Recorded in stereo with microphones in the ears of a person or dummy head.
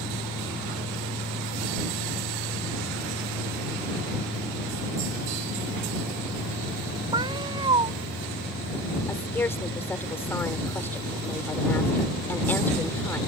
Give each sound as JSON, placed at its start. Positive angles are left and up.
{"t": 7.1, "sound": "a cat meowing", "side_deg": -20}
{"t": 9.1, "sound": "a woman speaking", "side_deg": 10}